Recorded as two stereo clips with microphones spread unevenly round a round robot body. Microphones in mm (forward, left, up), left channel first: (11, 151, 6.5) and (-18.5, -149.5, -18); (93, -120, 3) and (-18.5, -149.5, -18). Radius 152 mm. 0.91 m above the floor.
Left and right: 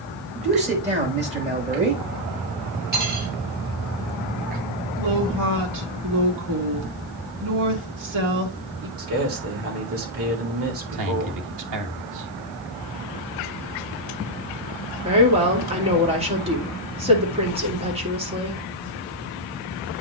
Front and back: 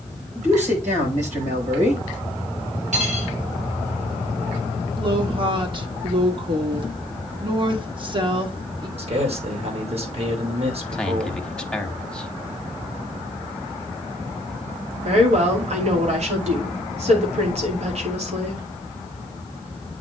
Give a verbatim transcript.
Do sit down, Mister Melbury. Blow hot, blow cold, north, south. Scarcely had he disappeared in the mist before. Scientific experiments. Very well, I know what I shall do, said the prince impetuously.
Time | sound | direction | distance
0.3 | a man speaking | 165° right | 4.5 m
2.9 | cutlery clinking | 155° right | 4 m
5.0 | a woman speaking | 125° right | 2 m
9.0 | a man speaking | 140° right | 3 m
10.9 | a man speaking | 70° right | 1.7 m
15.1 | a woman speaking | 165° right | 2 m